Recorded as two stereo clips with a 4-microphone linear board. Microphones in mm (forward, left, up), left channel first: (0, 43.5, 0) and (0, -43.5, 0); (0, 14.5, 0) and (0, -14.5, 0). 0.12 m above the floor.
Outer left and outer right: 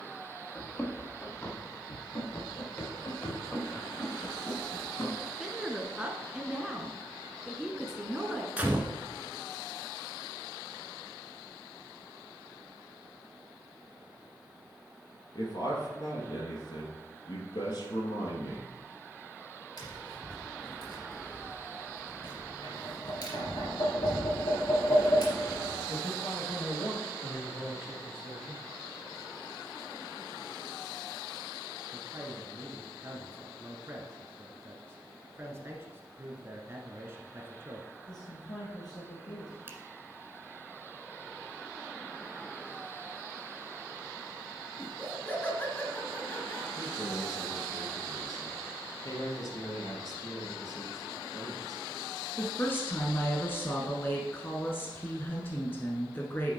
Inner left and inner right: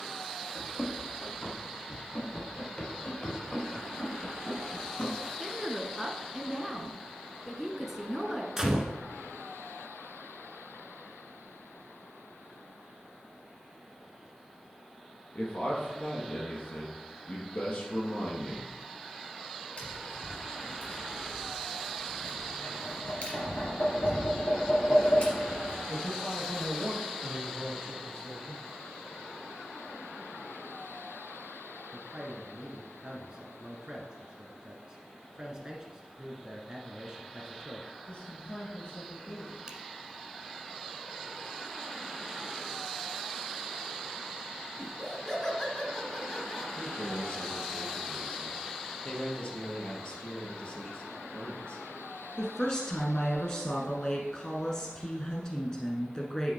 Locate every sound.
0.6 s running footsteps: 30° left (ahead or behind), 3 m; by 5.2 s 35° left (ahead or behind), 5.5 m
5.3 s a woman speaking: 10° right (ahead or behind), 1.2 m
8.6 s a gunshot: 20° right (ahead or behind), 1.1 m
15.3 s a man speaking: 55° left (ahead or behind), 2.5 m
19.8 s tapping: 55° left (ahead or behind), 3 m
25.9 s a man speaking: 70° left (ahead or behind), 4 m
31.9 s a man speaking: 30° right (ahead or behind), 1.5 m
38.1 s a woman speaking: 55° left (ahead or behind), 2.5 m
39.7 s a finger snap: 25° right (ahead or behind), 1.1 m
44.8 s laughter: 20° left (ahead or behind), 1.8 m
46.8 s a man speaking: 45° left (ahead or behind), 2.5 m
52.4 s a woman speaking: 25° left (ahead or behind), 1.1 m